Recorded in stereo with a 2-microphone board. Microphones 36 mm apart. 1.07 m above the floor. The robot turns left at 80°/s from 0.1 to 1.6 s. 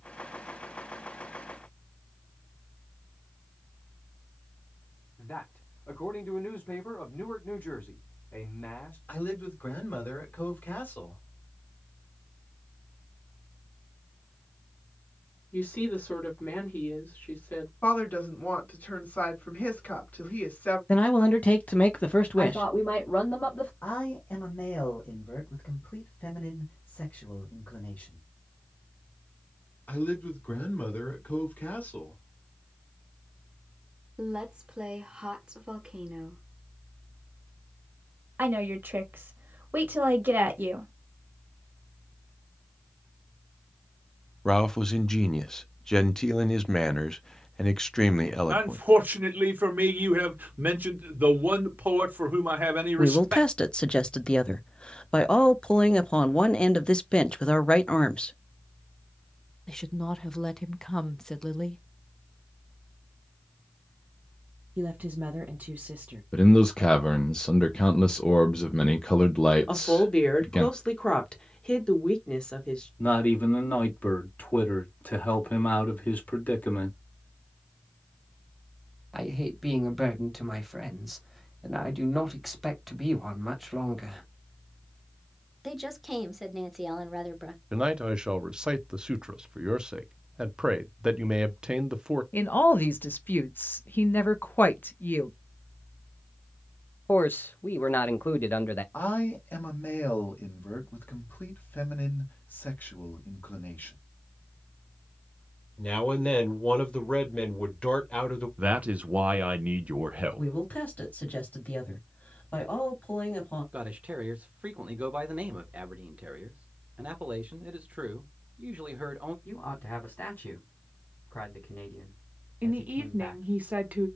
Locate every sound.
5.2 s a man speaking: 70° left (ahead or behind), 2.0 m
9.1 s a man speaking: 70° left (ahead or behind), 3 m
15.5 s a woman speaking: 75° left (ahead or behind), 2 m
17.8 s a woman speaking: 55° left (ahead or behind), 3 m
20.9 s a man speaking: 50° left (ahead or behind), 0.6 m
22.4 s a woman speaking: 65° left (ahead or behind), 2 m
23.8 s a man speaking: 75° left (ahead or behind), 1.8 m
29.9 s a man speaking: 60° left (ahead or behind), 2 m
34.2 s a woman speaking: 30° right (ahead or behind), 1.3 m
38.4 s a woman speaking: 85° right, 1.2 m
44.5 s a man speaking: 15° left (ahead or behind), 0.5 m
48.5 s a man speaking: 65° right (ahead or behind), 1.1 m
53.0 s a woman speaking: 30° left (ahead or behind), 0.5 m
59.7 s a woman speaking: 15° left (ahead or behind), 0.6 m
64.8 s a woman speaking: 50° right (ahead or behind), 1.0 m
66.3 s a man speaking: 25° left (ahead or behind), 0.6 m
69.7 s a woman speaking: 25° left (ahead or behind), 1.3 m
73.0 s a man speaking: 55° left (ahead or behind), 1.7 m
79.1 s a man speaking: 5° left (ahead or behind), 1.6 m
85.6 s a woman speaking: centre (ahead or behind), 1.1 m
87.7 s a man speaking: 25° right (ahead or behind), 0.6 m
92.3 s a woman speaking: 70° left (ahead or behind), 0.6 m
97.1 s a man speaking: 75° left (ahead or behind), 0.6 m
98.9 s a man speaking: 70° left (ahead or behind), 1.4 m
105.8 s a man speaking: 40° left (ahead or behind), 1.7 m
108.6 s a man speaking: 45° right (ahead or behind), 0.6 m
110.4 s a woman speaking: 55° left (ahead or behind), 2.5 m
113.7 s a man speaking: 45° right (ahead or behind), 1.0 m
119.5 s a man speaking: 70° left (ahead or behind), 3.5 m
122.6 s a woman speaking: 50° right (ahead or behind), 1.2 m